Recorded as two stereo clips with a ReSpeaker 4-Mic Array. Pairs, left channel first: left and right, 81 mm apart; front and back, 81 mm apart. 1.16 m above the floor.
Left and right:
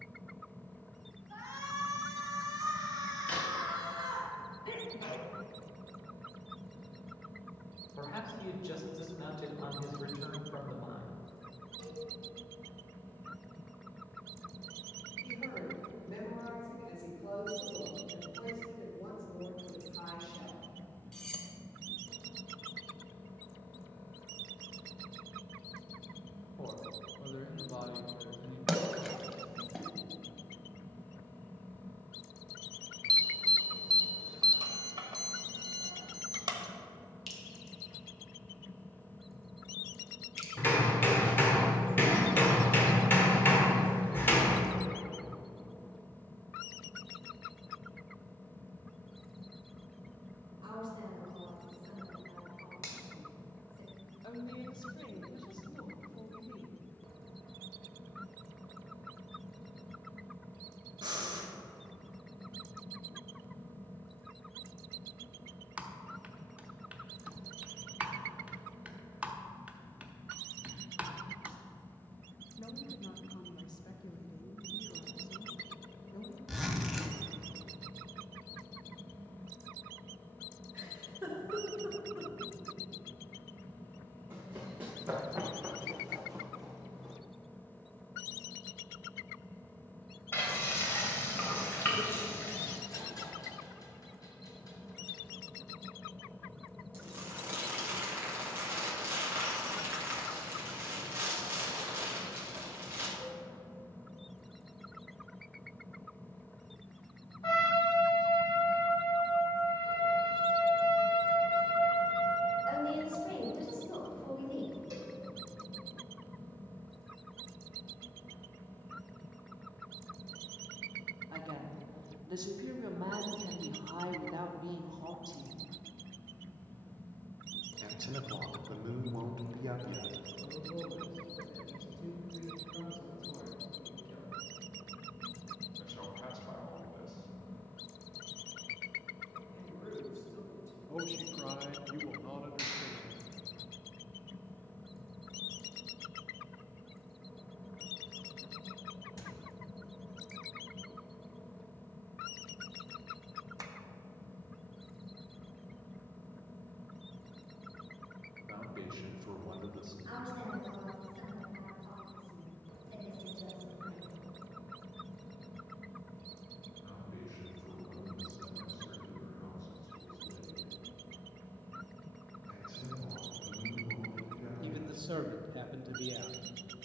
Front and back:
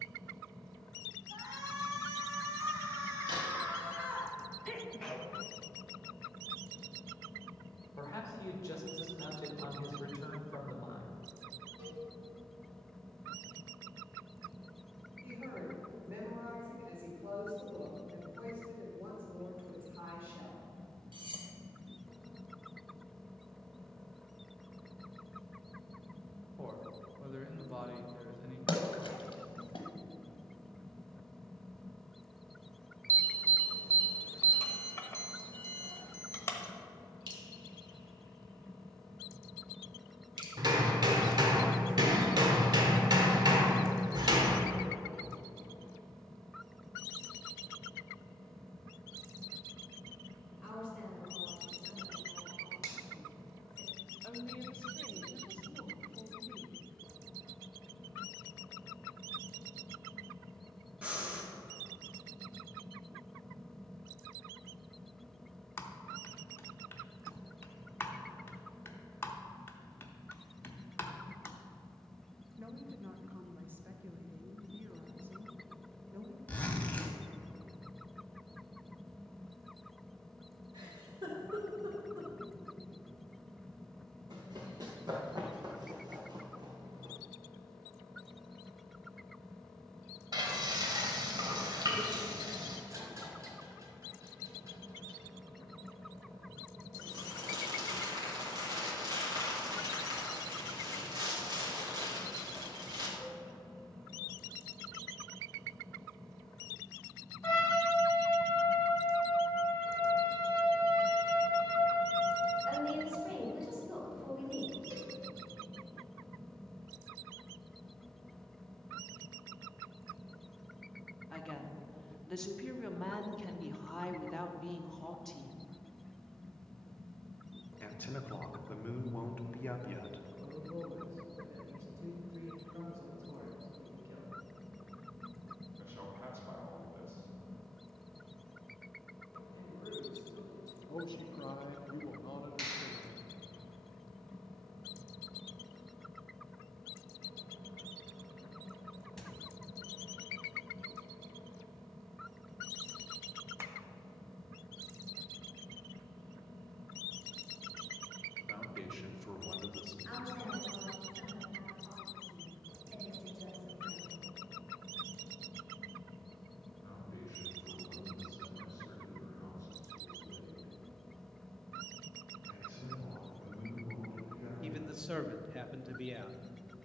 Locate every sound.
1.3 s a shout: 150° right, 2 m; by 4.3 s 115° right, 3 m
3.3 s a crack: 165° left, 2.5 m
4.7 s a sneeze: 85° left, 1.3 m
8.0 s a man speaking: 50° left, 1.6 m
11.8 s a cowbell: 120° left, 3.5 m
15.2 s a woman speaking: 115° left, 3 m
21.1 s cutlery clinking: 175° left, 0.9 m
26.6 s a man speaking: 90° left, 1.0 m
28.7 s a splash: straight ahead, 1.0 m
33.1 s an alarm: 60° right, 1.0 m
37.3 s dripping: straight behind, 1.6 m
40.6 s hammering: 155° left, 1.6 m
50.6 s a woman speaking: 110° right, 2.5 m
52.8 s a finger snap: 50° left, 2.0 m
54.2 s a woman speaking: 75° left, 1.2 m
61.0 s breathing: 105° right, 1.5 m
65.8 s typing on a keyboard: 30° right, 0.8 m
72.6 s a woman speaking: 115° left, 0.8 m
76.5 s a zipper: straight ahead, 1.0 m
80.7 s a giggle: 155° right, 3.5 m
84.3 s running footsteps: 155° right, 3 m; by 87.1 s 175° left, 2 m
90.3 s frying: 150° left, 2.5 m
92.9 s a rattle: 130° left, 3 m
96.9 s crumpling: 150° right, 2.5 m
103.2 s a cowbell: 100° left, 1.5 m
107.4 s a trumpet: 65° left, 3 m
112.7 s a woman speaking: 100° left, 3.5 m
114.9 s a cowbell: 130° right, 3 m
121.3 s a woman speaking: 85° right, 0.9 m
127.8 s a man speaking: 65° right, 0.8 m
130.4 s a man speaking: 125° left, 1.1 m
135.8 s a man speaking: 120° left, 2 m
139.5 s a man speaking: 40° left, 2 m
140.9 s a man speaking: 10° left, 0.6 m
142.6 s a clap: 85° left, 2.5 m
149.2 s a squeak: 80° left, 1.3 m
153.6 s tapping: 125° right, 0.7 m
158.5 s a man speaking: 90° right, 1.1 m
160.1 s a woman speaking: 100° right, 3 m
166.8 s a man speaking: 50° left, 3 m
172.5 s a man speaking: 100° left, 3.5 m
174.6 s a man speaking: 100° right, 0.6 m